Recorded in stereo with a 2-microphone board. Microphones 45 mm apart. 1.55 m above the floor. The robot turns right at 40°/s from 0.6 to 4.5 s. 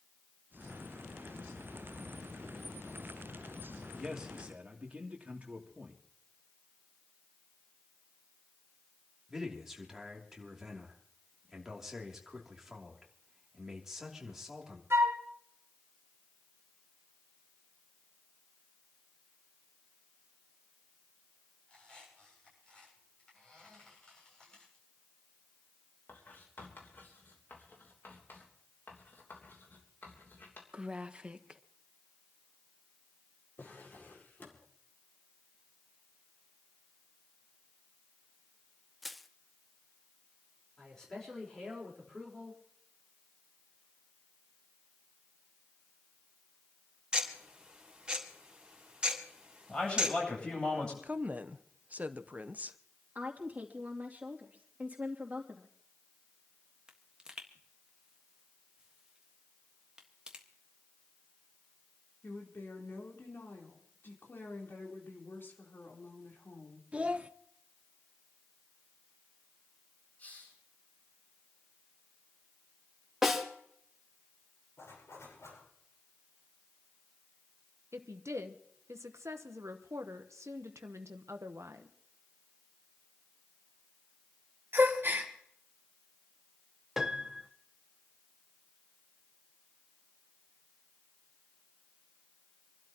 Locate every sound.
4.0 s a man speaking: 5° right (ahead or behind), 2.5 m; by 6.0 s 25° right (ahead or behind), 2.5 m
9.3 s a man speaking: 10° right (ahead or behind), 3 m
14.9 s a flute: 60° right (ahead or behind), 2.0 m
21.7 s a squeak: 20° left (ahead or behind), 8 m
26.1 s writing: 45° left (ahead or behind), 3 m
30.7 s a woman speaking: 25° right (ahead or behind), 1.1 m
33.6 s a drawer: 45° left (ahead or behind), 2 m
39.0 s crushing: centre (ahead or behind), 0.7 m
40.8 s a man speaking: 15° left (ahead or behind), 4 m
47.1 s ticking: 20° right (ahead or behind), 3 m
49.7 s a man speaking: 20° left (ahead or behind), 9 m
51.0 s a woman speaking: 35° right (ahead or behind), 0.7 m
53.1 s a woman speaking: 35° right (ahead or behind), 2.5 m
56.9 s a pop: 20° right (ahead or behind), 1.6 m
62.2 s a woman speaking: 50° left (ahead or behind), 3.5 m
66.9 s a child speaking: 25° right (ahead or behind), 0.8 m
70.2 s a hiss: 35° left (ahead or behind), 9.5 m
73.2 s a snare drum: 5° right (ahead or behind), 3 m
74.8 s a zipper: 80° left, 9.5 m
77.9 s a woman speaking: 85° right, 0.9 m
84.7 s a gasp: 45° right (ahead or behind), 2.5 m
87.0 s a piano: 10° right (ahead or behind), 0.9 m